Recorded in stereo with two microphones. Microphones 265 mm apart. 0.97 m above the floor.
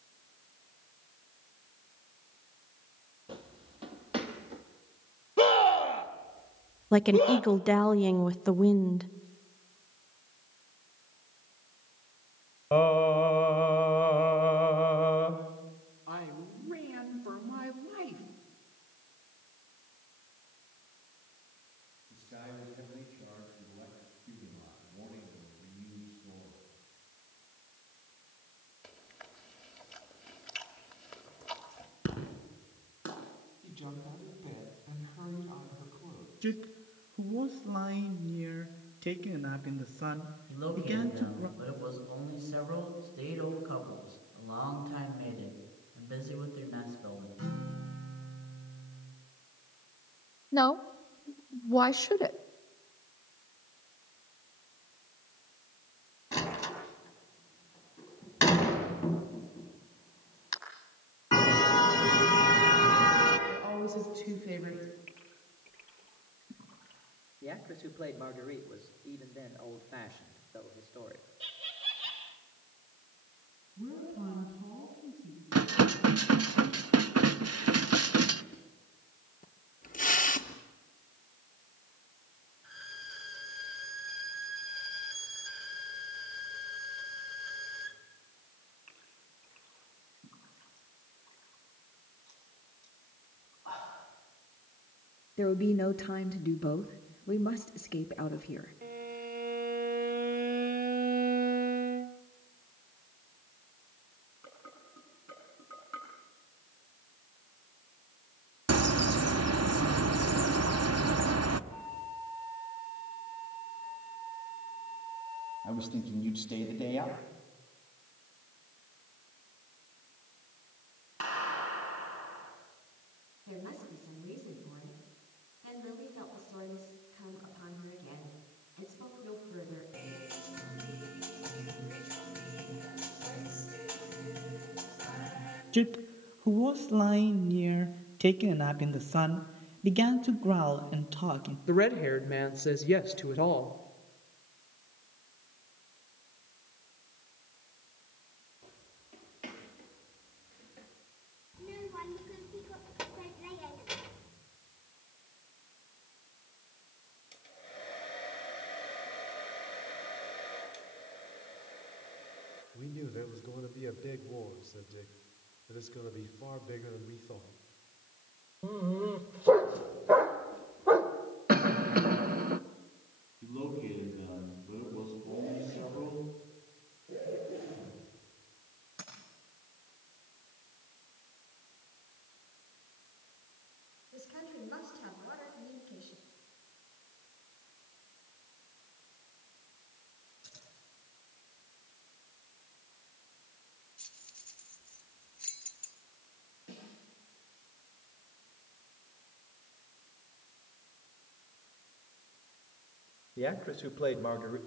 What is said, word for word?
Like an eagle dallying with the wind. Uh, I ran for my life. The sky was heavily charged with electric cumuli, warning of a renewed storm. She jumped out of bed and hurried on her clothes. Chit, who was lying near, taking a nap in the sun, he located them, to... but it was only several staid-old couples, a long time mating, and busy with their nest building. No, why should it? Always has two favorites. The actress who played Marguerite was even then old-fashioned, though historic. Whereupon Paul There will be no time to do both. We must escape out of here. I was thinking you'd stay the day out. There must be some reason for it. Then Lily felt the soreness come upon her again, and spoke no further. Chit, who was lying near, taking a nap in the sun, began to growl and talk. The red-haired man says yes to it all. We knew there was going to be a big war, said Dick, but it's going to be far bigger than we thought. He located them, but it was only several. This country must have water communication. The actress who played Marguerite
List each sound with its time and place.
3.3 s footsteps: 20° right (ahead or behind), 1.7 m
5.4 s a scream: 20° left (ahead or behind), 1.2 m
6.9 s a woman speaking: centre (ahead or behind), 0.6 m
12.7 s singing: 5° left (ahead or behind), 2 m
16.1 s a woman speaking: 50° right (ahead or behind), 3 m
22.1 s a man speaking: 40° right (ahead or behind), 6 m
28.8 s chewing: 5° left (ahead or behind), 2.5 m
32.0 s an explosion: 60° right (ahead or behind), 5 m
33.6 s a woman speaking: 20° right (ahead or behind), 5.5 m
36.4 s a man speaking: 45° right (ahead or behind), 1.4 m
40.5 s a man speaking: 70° right (ahead or behind), 5 m
47.4 s a guitar: 60° right (ahead or behind), 4.5 m
50.5 s a woman speaking: 15° left (ahead or behind), 0.5 m
56.3 s a door slam: 15° left (ahead or behind), 5 m
61.3 s a car horn: 15° left (ahead or behind), 4 m
63.5 s a woman speaking: 40° right (ahead or behind), 4.5 m
65.1 s a gasp: 40° right (ahead or behind), 9 m
67.4 s a man speaking: 15° right (ahead or behind), 2.0 m
71.4 s laughter: 50° right (ahead or behind), 1.2 m
73.8 s a woman speaking: 30° right (ahead or behind), 8.5 m
75.5 s dishes clattering: 65° right (ahead or behind), 0.5 m
78.5 s a splash: 30° left (ahead or behind), 0.9 m
82.6 s a violin: centre (ahead or behind), 4.5 m
88.9 s a gasp: 80° right, 8 m
95.4 s a woman speaking: 35° left (ahead or behind), 0.8 m
98.8 s a violin: 35° right (ahead or behind), 0.6 m
104.4 s dishes clattering: 80° right, 7.5 m
108.7 s a bird: 70° right (ahead or behind), 0.7 m
111.7 s a flute: 5° right (ahead or behind), 5.5 m
115.6 s a man speaking: 15° left (ahead or behind), 6.5 m
121.2 s a clap: 65° right (ahead or behind), 5.5 m
123.5 s a woman speaking: 75° right (ahead or behind), 7.5 m
129.9 s a guitar: 5° right (ahead or behind), 6.5 m
135.7 s a man speaking: 25° right (ahead or behind), 1.0 m
141.7 s a woman speaking: 40° left (ahead or behind), 1.0 m
148.6 s footsteps: 25° right (ahead or behind), 6 m; by 150.9 s 35° right (ahead or behind), 6.5 m
151.5 s a child speaking: 5° right (ahead or behind), 2 m
157.3 s a hair dryer: 20° left (ahead or behind), 2.5 m
162.7 s a man speaking: 20° left (ahead or behind), 2.0 m
168.6 s a dog barking: 5° right (ahead or behind), 1.4 m
171.5 s a cough: 35° right (ahead or behind), 0.8 m
173.4 s a man speaking: 30° right (ahead or behind), 9.5 m
175.2 s a zipper: 50° right (ahead or behind), 10 m
179.0 s a dropped coin: 55° right (ahead or behind), 8 m
184.1 s a woman speaking: 60° right (ahead or behind), 7 m
190.4 s scissors: 85° right, 9 m
194.0 s keys jangling: 5° left (ahead or behind), 1.6 m
196.7 s a snare drum: 70° right (ahead or behind), 9.5 m
203.4 s a man speaking: 20° left (ahead or behind), 1.5 m